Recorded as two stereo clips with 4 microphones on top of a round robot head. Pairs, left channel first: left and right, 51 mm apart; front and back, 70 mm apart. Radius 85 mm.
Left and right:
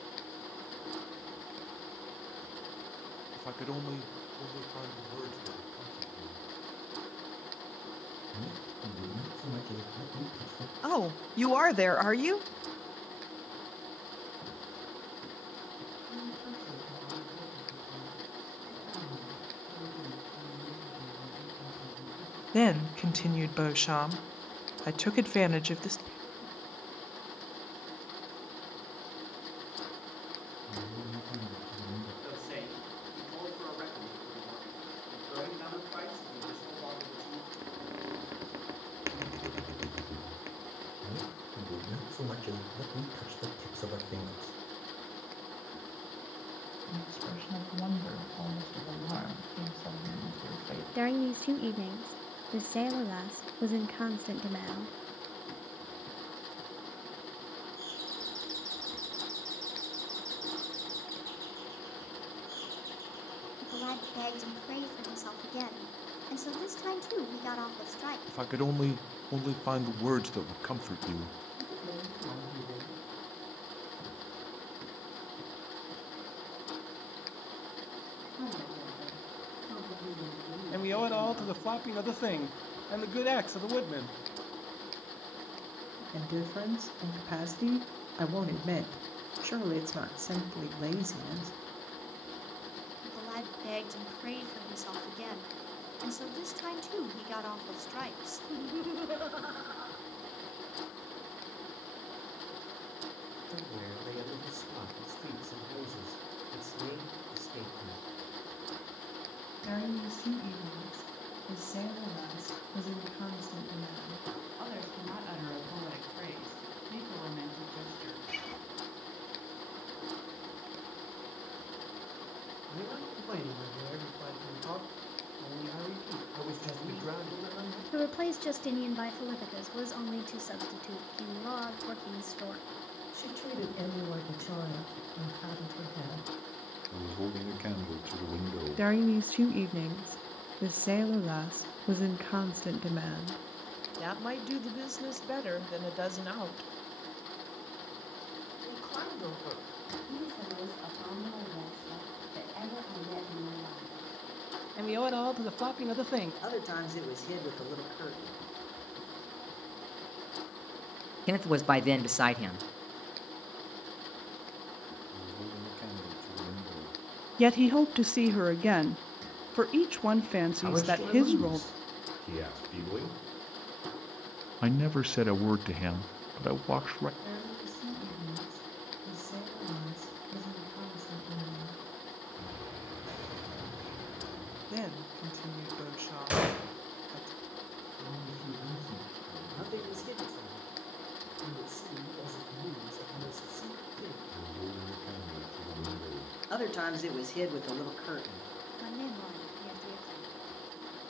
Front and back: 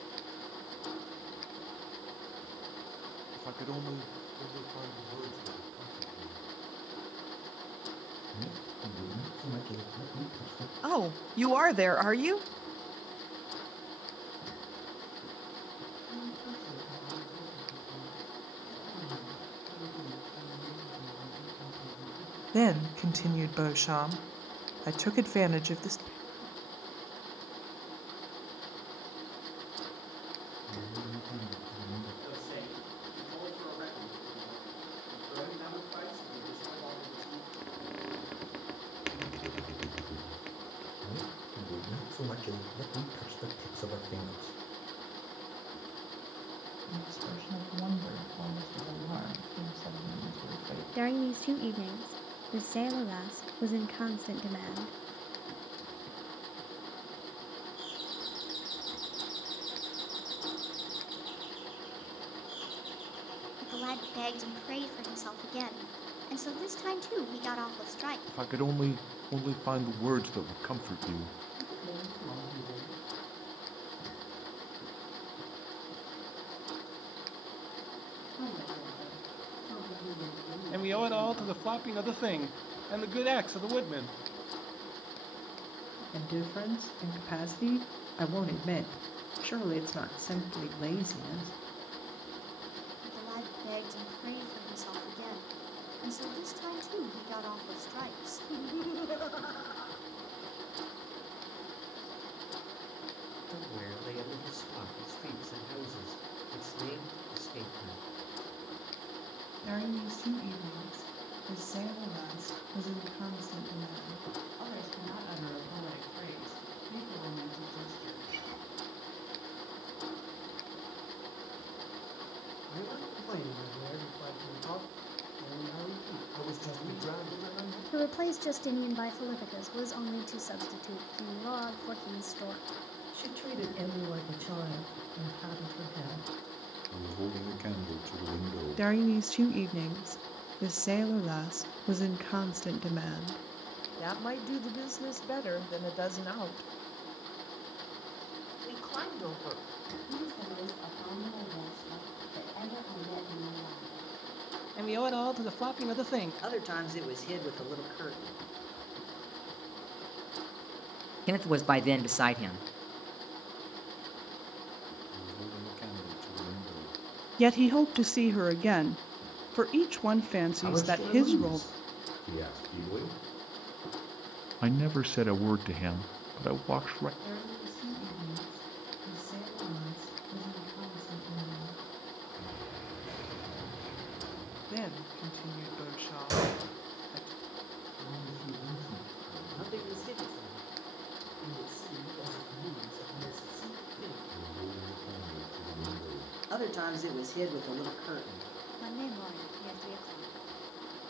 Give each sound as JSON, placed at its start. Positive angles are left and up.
{"t": 3.4, "sound": "a man speaking", "azimuth_deg": -155, "distance_m": 0.6}
{"t": 8.3, "sound": "a man speaking", "azimuth_deg": -70, "distance_m": 3.5}
{"t": 10.8, "sound": "a woman speaking", "azimuth_deg": 130, "distance_m": 0.6}
{"t": 16.0, "sound": "a woman speaking", "azimuth_deg": -35, "distance_m": 6.0}
{"t": 22.5, "sound": "a woman speaking", "azimuth_deg": 160, "distance_m": 0.8}
{"t": 26.1, "sound": "whispering", "azimuth_deg": -25, "distance_m": 0.5}
{"t": 30.7, "sound": "a man speaking", "azimuth_deg": -75, "distance_m": 4.5}
{"t": 32.2, "sound": "a man speaking", "azimuth_deg": -160, "distance_m": 7.5}
{"t": 37.5, "sound": "a squeak", "azimuth_deg": -100, "distance_m": 1.1}
{"t": 41.0, "sound": "a man speaking", "azimuth_deg": -60, "distance_m": 3.5}
{"t": 46.9, "sound": "a woman speaking", "azimuth_deg": 155, "distance_m": 4.0}
{"t": 51.0, "sound": "a woman speaking", "azimuth_deg": -125, "distance_m": 0.7}
{"t": 57.8, "sound": "a doorbell", "azimuth_deg": -105, "distance_m": 8.5}
{"t": 63.6, "sound": "a woman speaking", "azimuth_deg": 80, "distance_m": 1.6}
{"t": 68.3, "sound": "a man speaking", "azimuth_deg": -155, "distance_m": 0.8}
{"t": 71.6, "sound": "a man speaking", "azimuth_deg": -65, "distance_m": 6.0}
{"t": 78.4, "sound": "a woman speaking", "azimuth_deg": -50, "distance_m": 9.5}
{"t": 80.7, "sound": "a man speaking", "azimuth_deg": 110, "distance_m": 1.1}
{"t": 86.1, "sound": "a woman speaking", "azimuth_deg": -70, "distance_m": 1.4}
{"t": 93.0, "sound": "a woman speaking", "azimuth_deg": -175, "distance_m": 1.7}
{"t": 98.5, "sound": "laughter", "azimuth_deg": -45, "distance_m": 1.5}
{"t": 103.5, "sound": "a man speaking", "azimuth_deg": -85, "distance_m": 3.0}
{"t": 109.6, "sound": "a woman speaking", "azimuth_deg": 125, "distance_m": 5.0}
{"t": 114.6, "sound": "a woman speaking", "azimuth_deg": -140, "distance_m": 5.0}
{"t": 118.3, "sound": "a guitar", "azimuth_deg": 170, "distance_m": 1.0}
{"t": 122.7, "sound": "a man speaking", "azimuth_deg": -35, "distance_m": 3.0}
{"t": 126.3, "sound": "a man speaking", "azimuth_deg": -40, "distance_m": 3.0}
{"t": 127.9, "sound": "a woman speaking", "azimuth_deg": 20, "distance_m": 0.9}
{"t": 133.1, "sound": "a woman speaking", "azimuth_deg": 120, "distance_m": 3.0}
{"t": 136.9, "sound": "a man speaking", "azimuth_deg": -140, "distance_m": 1.5}
{"t": 138.8, "sound": "a woman speaking", "azimuth_deg": -110, "distance_m": 0.8}
{"t": 144.0, "sound": "a woman speaking", "azimuth_deg": -15, "distance_m": 0.9}
{"t": 148.6, "sound": "a woman speaking", "azimuth_deg": 80, "distance_m": 2.5}
{"t": 150.1, "sound": "a woman speaking", "azimuth_deg": -30, "distance_m": 5.5}
{"t": 154.8, "sound": "a man speaking", "azimuth_deg": -75, "distance_m": 0.9}
{"t": 156.4, "sound": "a man speaking", "azimuth_deg": 75, "distance_m": 1.8}
{"t": 161.3, "sound": "a man speaking", "azimuth_deg": -130, "distance_m": 0.8}
{"t": 165.1, "sound": "a man speaking", "azimuth_deg": -90, "distance_m": 1.2}
{"t": 167.4, "sound": "a woman speaking", "azimuth_deg": -115, "distance_m": 0.5}
{"t": 170.6, "sound": "a man speaking", "azimuth_deg": -15, "distance_m": 2.5}
{"t": 174.6, "sound": "a man speaking", "azimuth_deg": -135, "distance_m": 0.6}
{"t": 177.2, "sound": "a woman speaking", "azimuth_deg": -110, "distance_m": 6.5}
{"t": 182.4, "sound": "an explosion", "azimuth_deg": -95, "distance_m": 9.5}
{"t": 184.7, "sound": "a woman speaking", "azimuth_deg": -65, "distance_m": 1.0}
{"t": 186.3, "sound": "a gunshot", "azimuth_deg": -155, "distance_m": 3.5}
{"t": 188.0, "sound": "a man speaking", "azimuth_deg": -55, "distance_m": 6.5}
{"t": 189.5, "sound": "a man speaking", "azimuth_deg": -115, "distance_m": 1.8}
{"t": 194.3, "sound": "a man speaking", "azimuth_deg": -175, "distance_m": 1.6}
{"t": 196.5, "sound": "a man speaking", "azimuth_deg": 160, "distance_m": 1.9}
{"t": 198.8, "sound": "a woman speaking", "azimuth_deg": 50, "distance_m": 1.2}